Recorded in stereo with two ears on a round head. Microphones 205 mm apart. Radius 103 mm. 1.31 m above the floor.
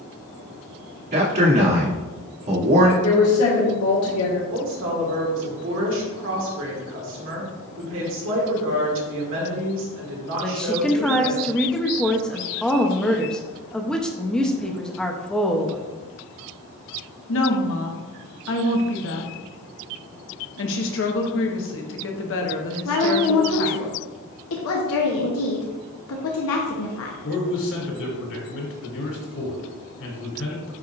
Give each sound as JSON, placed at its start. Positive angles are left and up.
{"t": 1.1, "sound": "a man speaking", "side_deg": -45, "distance_m": 2.5}
{"t": 3.0, "sound": "a woman speaking", "side_deg": 75, "distance_m": 1.4}
{"t": 4.5, "sound": "a woman speaking", "side_deg": -60, "distance_m": 2.0}
{"t": 10.4, "sound": "a woman speaking", "side_deg": 5, "distance_m": 0.6}
{"t": 17.3, "sound": "a woman speaking", "side_deg": 60, "distance_m": 1.1}
{"t": 22.9, "sound": "a woman speaking", "side_deg": 70, "distance_m": 0.9}
{"t": 27.2, "sound": "a man speaking", "side_deg": 65, "distance_m": 2.5}